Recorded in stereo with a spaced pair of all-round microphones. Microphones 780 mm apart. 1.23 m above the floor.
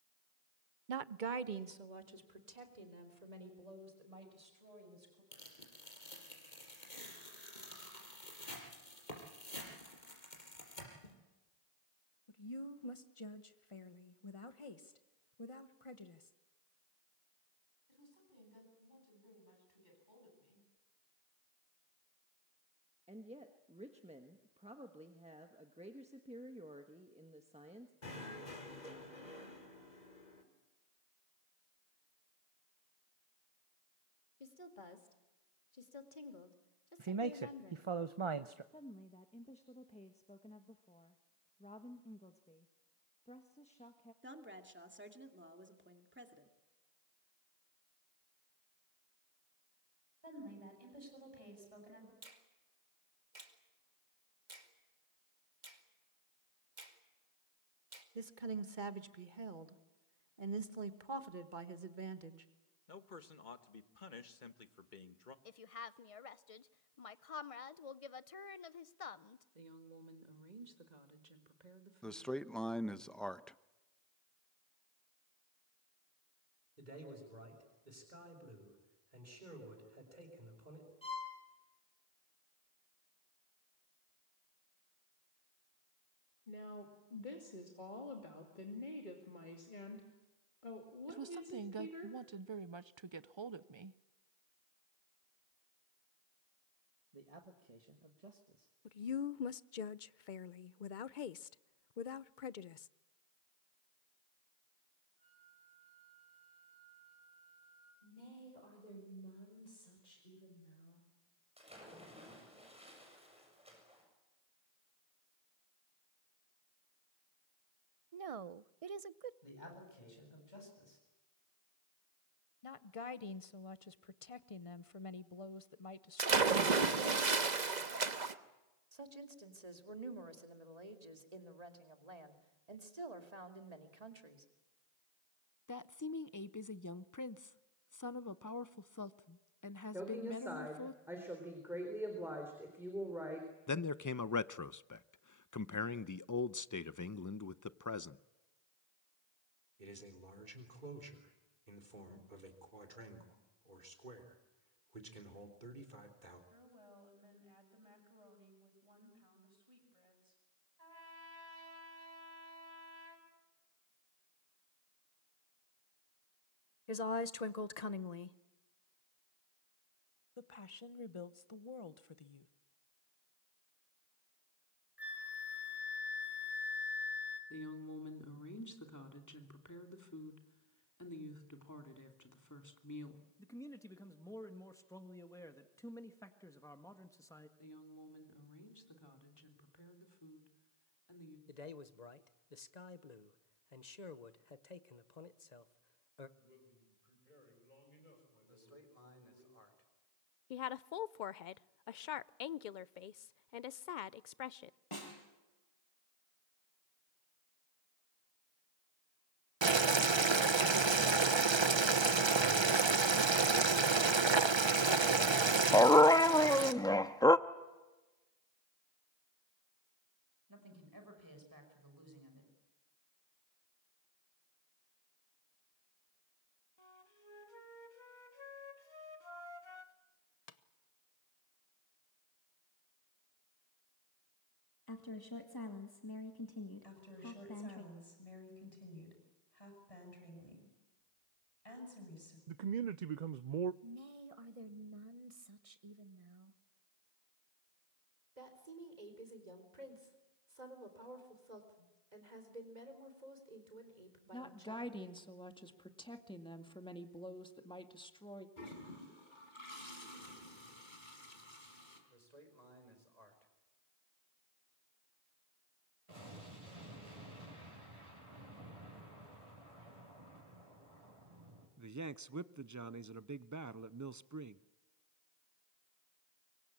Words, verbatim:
not guiding so much as protecting them from any blows that might destroy this cookie. But you must judge fairly, without haste, without prejudice. It was something that wanted very much to get hold of me. And yet, rich men probably have a greater superiority in the science. She still buzzed. She still tingled. Just if he makes it, he follows my instructions. Suddenly, that impish little page spoken of before, Robin Ingoldsby, thrust his shock head. Don Bradshaw, Sergeant-at-Law, was appointed president. Suddenly, that impish little page spoken of. This cunning savage beheld, and instantly profited by his advantage. No person ought to be punished simply for being drunk. If you have me arrested, my comrade will give a turn of his thumb. The young woman arranged the cottage and prepared the food. The straight line is art. The day was bright, the sky blue, and Sherwood had taken upon it. Now, this is all about the native mice and... Oh, what it was something it, that wanted very much to get hold of me. The application of justice. But you must judge fairly, without haste, without prejudice. Nay, are there none such even now? No, it is a good... The application of justice. Not guiding so much as protecting them from any blows that might destroy them. Such instances were numerous in the Middle Ages in the renting of land, and still are found in many countries. That seeming ape is a young prince, son of a powerful sultan, and has Joking been aside, I shall be greatly obliged if you will write... Then there came a retrospect, comparing the old state of England with the present. It is a large enclosure in the form of a quadrangle, or square, which can hold thirty-five thousand. Farewell, and then add the macaroni with one pound of sweetbreads. His eyes twinkled cunningly. The passion rebuilds the world for the youth. The young woman arranged the cottage and prepared the food, and the youth departed after the first meal. The community becomes more and more strongly aware that too many factors of our modern society... The young woman arranged the cottage and prepared the food, and the youth... The day was bright, the sky blue, and Sherwood had taken upon itself a... We'll be preparing long enough, my lord. The straight line is art. He had a full forehead, a sharp, angular face, and a sad expression. Nothing can ever pay us back for the losing of it. After a short silence, Mary continued. After a short silence, Mary continued, half banteringly. Answer me, sir. The community becomes more... Nay, are there none such even now? That seeming ape is a young prince, son of a powerful sultan, and has been metamorphosed into an ape by... Not guiding so much as protecting them from any blows that might destroy... The straight line is art. The Yanks whipped the Johnnies in a big battle at Mill Spring.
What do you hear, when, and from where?
0.9 s a woman speaking: 75° right (ahead or behind), 0.7 m; by 5.2 s 50° right (ahead or behind), 6.5 m
5.3 s tearing paper: 70° left (ahead or behind), 5.5 m
12.3 s a woman speaking: 40° left (ahead or behind), 1.2 m
17.9 s a woman speaking: 70° left (ahead or behind), 9.5 m
23.1 s a woman speaking: 10° right (ahead or behind), 1.3 m
28.0 s knocking: 65° left (ahead or behind), 3 m
34.4 s a woman speaking: 85° left, 2.5 m
37.0 s a man speaking: 40° right (ahead or behind), 0.8 m
38.7 s a woman speaking: 10° left (ahead or behind), 1.3 m
44.2 s a woman speaking: 15° right (ahead or behind), 2.5 m
50.2 s a woman speaking: 45° right (ahead or behind), 8 m
52.2 s a finger snap: 70° right (ahead or behind), 2.5 m
58.1 s a woman speaking: 80° right, 1.9 m
62.9 s a man speaking: 80° left, 1.4 m
65.5 s a woman speaking: 50° left (ahead or behind), 0.7 m
69.5 s a woman speaking: 60° right (ahead or behind), 2.5 m
72.0 s a man speaking: centre (ahead or behind), 0.7 m
76.8 s a man speaking: 70° right (ahead or behind), 6 m
81.0 s a violin: 5° left (ahead or behind), 7 m
86.5 s a woman speaking: 80° left, 2.5 m
91.1 s a woman speaking: 40° right (ahead or behind), 0.6 m
97.1 s a man speaking: 50° right (ahead or behind), 1.9 m
98.8 s a woman speaking: 75° left (ahead or behind), 0.8 m
105.2 s a flute: 70° left (ahead or behind), 8.5 m
108.0 s a woman speaking: 65° left (ahead or behind), 7 m
111.6 s a splash: 5° right (ahead or behind), 7.5 m
118.1 s a woman speaking: 50° right (ahead or behind), 0.7 m
119.4 s a man speaking: 70° left (ahead or behind), 8 m
122.6 s a woman speaking: 45° left (ahead or behind), 0.8 m
126.2 s a splash: 65° right (ahead or behind), 1.3 m
128.9 s a woman speaking: 55° right (ahead or behind), 2.5 m
135.7 s a woman speaking: 25° left (ahead or behind), 0.7 m
139.9 s a woman speaking: 5° right (ahead or behind), 3.5 m
143.7 s a man speaking: 30° left (ahead or behind), 0.5 m
149.8 s a man speaking: 90° right, 3.5 m
156.5 s a woman speaking: 45° right (ahead or behind), 7.5 m
160.8 s a trumpet: 50° right (ahead or behind), 7.5 m
166.9 s a woman speaking: 55° left (ahead or behind), 1.0 m
170.4 s a woman speaking: 40° left (ahead or behind), 0.8 m
175.0 s a flute: centre (ahead or behind), 3 m
177.5 s a woman speaking: 20° left (ahead or behind), 2.5 m
183.4 s a man speaking: 5° left (ahead or behind), 1.5 m
187.6 s a woman speaking: 30° left (ahead or behind), 3 m
191.5 s a man speaking: 60° left (ahead or behind), 1.3 m
196.4 s a man speaking: 85° left, 7.5 m
198.5 s a man speaking: 50° left (ahead or behind), 4 m
200.5 s a woman speaking: 75° left (ahead or behind), 0.6 m
204.9 s a snare drum: 40° left (ahead or behind), 6 m
209.6 s boiling: 35° right (ahead or behind), 0.9 m
215.7 s a dog barking: 5° left (ahead or behind), 0.6 m
220.5 s a woman speaking: 25° right (ahead or behind), 5.5 m
226.8 s a flute: 35° left (ahead or behind), 1.3 m
230.5 s tapping: 55° left (ahead or behind), 1.0 m
234.9 s a woman speaking: 30° left (ahead or behind), 1.8 m
236.8 s a woman speaking: 50° left (ahead or behind), 8 m
242.5 s a man speaking: 70° right (ahead or behind), 0.7 m
243.8 s a woman speaking: 45° right (ahead or behind), 1.2 m
248.4 s a woman speaking: 65° right (ahead or behind), 4.5 m
254.3 s a woman speaking: 5° left (ahead or behind), 2 m
258.6 s a toilet flushing: 80° left, 4.5 m
262.1 s a man speaking: 55° right (ahead or behind), 5 m
266.1 s an explosion: 40° right (ahead or behind), 5.5 m
271.8 s a man speaking: 25° right (ahead or behind), 0.5 m